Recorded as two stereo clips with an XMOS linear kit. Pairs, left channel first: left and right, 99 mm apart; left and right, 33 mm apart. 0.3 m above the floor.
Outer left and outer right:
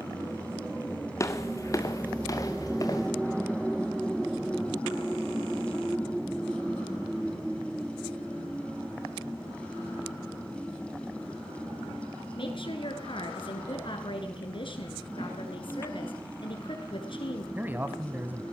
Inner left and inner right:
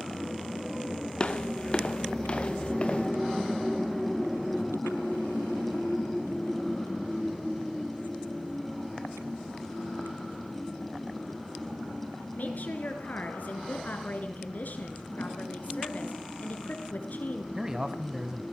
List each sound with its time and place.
1.2 s footsteps: 30° left (ahead or behind), 1.0 m; by 3.1 s 35° left (ahead or behind), 2 m
12.3 s a woman speaking: 60° left (ahead or behind), 3.5 m
17.5 s a man speaking: 20° right (ahead or behind), 1.7 m